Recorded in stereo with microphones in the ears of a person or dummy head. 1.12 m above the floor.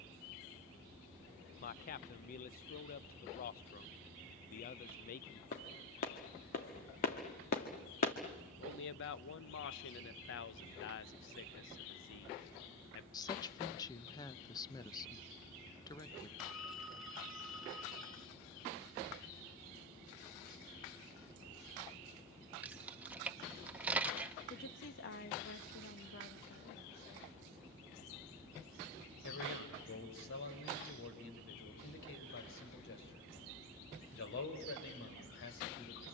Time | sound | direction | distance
1.6 | a man speaking | 45° left (ahead or behind) | 0.6 m
5.5 | a clap | 45° left (ahead or behind) | 1.9 m
8.6 | a man speaking | 65° left (ahead or behind) | 0.9 m
13.1 | a woman speaking | 25° left (ahead or behind) | 0.8 m
16.4 | a phone ringing | centre (ahead or behind) | 3.5 m
22.6 | keys jangling | 10° right (ahead or behind) | 1.0 m
24.5 | a woman speaking | 55° left (ahead or behind) | 1.5 m
29.2 | a man speaking | 70° left (ahead or behind) | 4.5 m